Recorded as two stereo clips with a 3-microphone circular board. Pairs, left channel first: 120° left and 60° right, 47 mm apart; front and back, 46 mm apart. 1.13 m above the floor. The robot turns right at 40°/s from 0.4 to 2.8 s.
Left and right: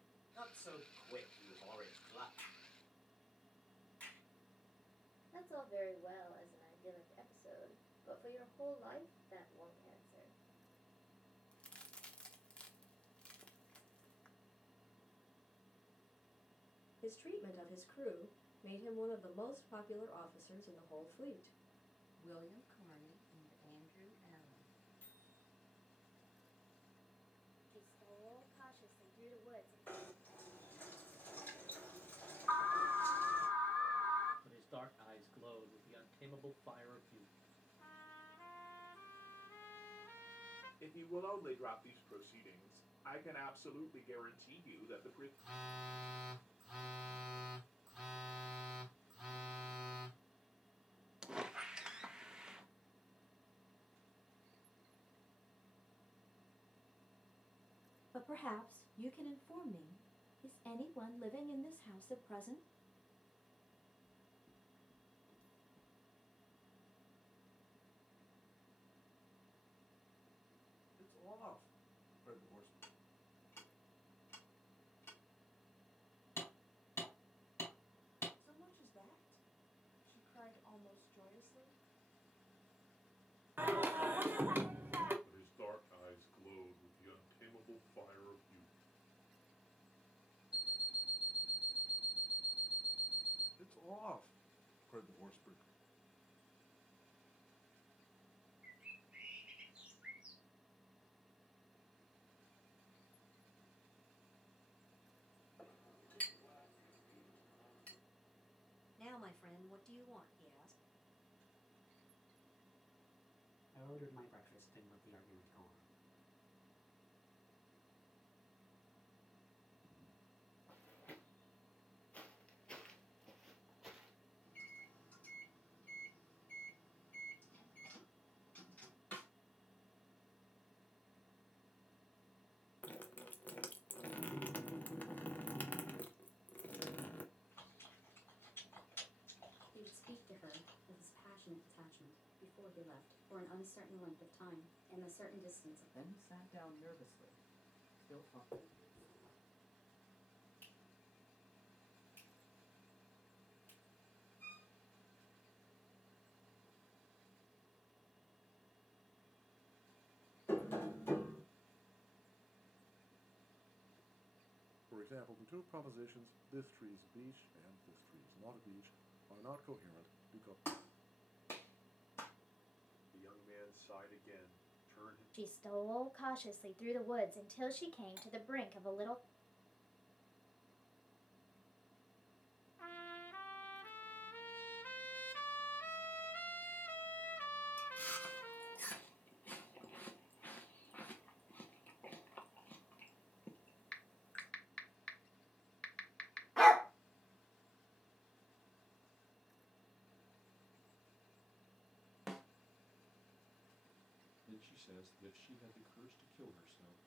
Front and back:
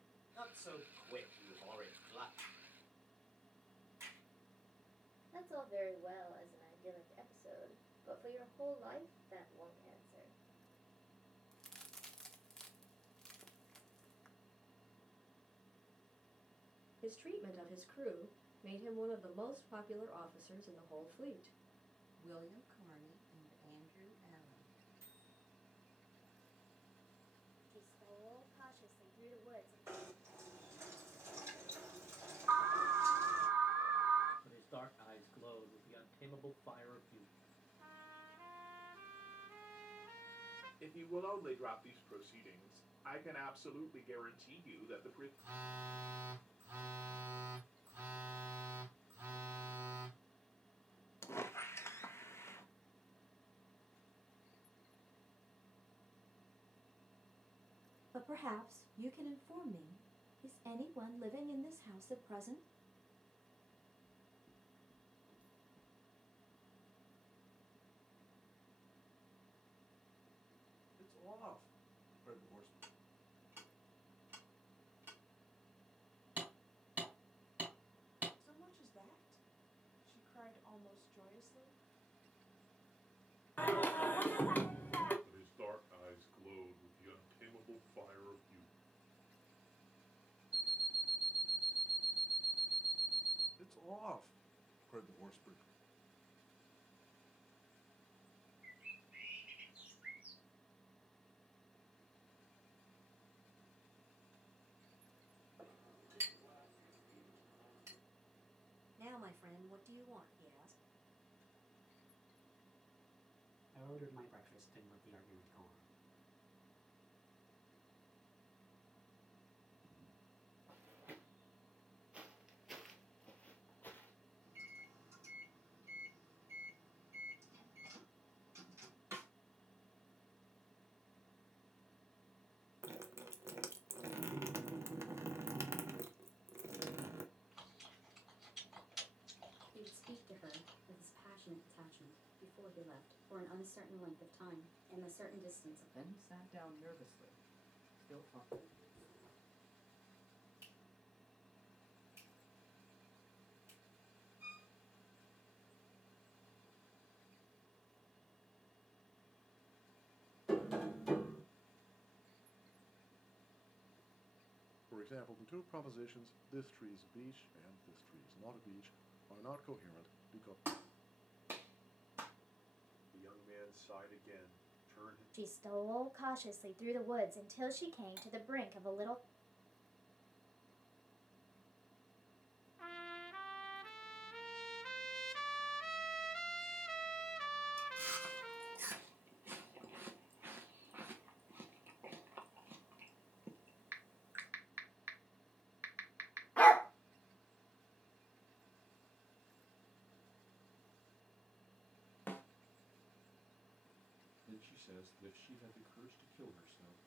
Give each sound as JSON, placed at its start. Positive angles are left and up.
{"t": 0.3, "sound": "a man speaking", "azimuth_deg": 55, "distance_m": 3.0}
{"t": 2.4, "sound": "a crack", "azimuth_deg": 160, "distance_m": 2.5}
{"t": 5.3, "sound": "a woman speaking", "azimuth_deg": 155, "distance_m": 2.5}
{"t": 11.5, "sound": "a crack", "azimuth_deg": 70, "distance_m": 0.8}
{"t": 17.0, "sound": "a woman speaking", "azimuth_deg": 115, "distance_m": 1.5}
{"t": 22.2, "sound": "a woman speaking", "azimuth_deg": 160, "distance_m": 3.0}
{"t": 25.0, "sound": "a microwave", "azimuth_deg": 165, "distance_m": 3.0}
{"t": 27.7, "sound": "a woman speaking", "azimuth_deg": 175, "distance_m": 1.9}
{"t": 29.9, "sound": "knocking", "azimuth_deg": 165, "distance_m": 3.0}
{"t": 32.5, "sound": "an alarm", "azimuth_deg": -170, "distance_m": 2.0}
{"t": 34.4, "sound": "a man speaking", "azimuth_deg": 40, "distance_m": 0.8}
{"t": 37.8, "sound": "a trumpet", "azimuth_deg": 160, "distance_m": 2.0}
{"t": 40.8, "sound": "a woman speaking", "azimuth_deg": 105, "distance_m": 2.0}
{"t": 45.4, "sound": "a phone buzzing", "azimuth_deg": -145, "distance_m": 1.5}
{"t": 51.2, "sound": "a squeak", "azimuth_deg": 15, "distance_m": 0.5}
{"t": 58.1, "sound": "a woman speaking", "azimuth_deg": 175, "distance_m": 1.4}
{"t": 64.0, "sound": "footsteps", "azimuth_deg": -30, "distance_m": 1.2}
{"t": 71.0, "sound": "a man speaking", "azimuth_deg": 70, "distance_m": 1.5}
{"t": 72.8, "sound": "ticking", "azimuth_deg": 140, "distance_m": 2.0}
{"t": 76.4, "sound": "hammering", "azimuth_deg": 130, "distance_m": 2.5}
{"t": 78.4, "sound": "a woman speaking", "azimuth_deg": 80, "distance_m": 1.8}
{"t": 83.6, "sound": "singing", "azimuth_deg": -35, "distance_m": 0.9}
{"t": 85.2, "sound": "a man speaking", "azimuth_deg": 130, "distance_m": 1.9}
{"t": 90.5, "sound": "an alarm clock", "azimuth_deg": -125, "distance_m": 0.7}
{"t": 93.6, "sound": "a man speaking", "azimuth_deg": 75, "distance_m": 0.6}
{"t": 98.6, "sound": "a bird", "azimuth_deg": -125, "distance_m": 1.1}
{"t": 105.6, "sound": "a clink", "azimuth_deg": 175, "distance_m": 2.5}
{"t": 109.0, "sound": "a woman speaking", "azimuth_deg": -165, "distance_m": 1.2}
{"t": 113.7, "sound": "a man speaking", "azimuth_deg": 95, "distance_m": 2.5}
{"t": 119.8, "sound": "footsteps", "azimuth_deg": 165, "distance_m": 3.0}
{"t": 124.4, "sound": "a microwave", "azimuth_deg": 175, "distance_m": 1.7}
{"t": 129.1, "sound": "a snare drum", "azimuth_deg": 170, "distance_m": 3.0}
{"t": 132.8, "sound": "dripping", "azimuth_deg": 170, "distance_m": 0.6}
{"t": 137.3, "sound": "chewing", "azimuth_deg": 95, "distance_m": 2.5}
{"t": 139.7, "sound": "a woman speaking", "azimuth_deg": 140, "distance_m": 2.5}
{"t": 145.9, "sound": "a man speaking", "azimuth_deg": 105, "distance_m": 1.3}
{"t": 148.5, "sound": "a finger snap", "azimuth_deg": 160, "distance_m": 3.0}
{"t": 154.4, "sound": "a violin", "azimuth_deg": 150, "distance_m": 2.5}
{"t": 160.5, "sound": "tapping", "azimuth_deg": 90, "distance_m": 1.8}
{"t": 164.9, "sound": "a man speaking", "azimuth_deg": -75, "distance_m": 0.5}
{"t": 170.7, "sound": "a clap", "azimuth_deg": 145, "distance_m": 1.6}
{"t": 173.1, "sound": "a man speaking", "azimuth_deg": 160, "distance_m": 2.5}
{"t": 175.3, "sound": "a woman speaking", "azimuth_deg": -175, "distance_m": 0.9}
{"t": 178.2, "sound": "cutlery clinking", "azimuth_deg": -120, "distance_m": 0.8}
{"t": 182.8, "sound": "a trumpet", "azimuth_deg": 75, "distance_m": 0.5}
{"t": 187.8, "sound": "chewing", "azimuth_deg": 160, "distance_m": 0.8}
{"t": 193.9, "sound": "typing on a keyboard", "azimuth_deg": -175, "distance_m": 0.8}
{"t": 196.6, "sound": "a dog barking", "azimuth_deg": 45, "distance_m": 0.9}
{"t": 202.3, "sound": "a snare drum", "azimuth_deg": 30, "distance_m": 0.9}
{"t": 204.5, "sound": "a man speaking", "azimuth_deg": -155, "distance_m": 1.1}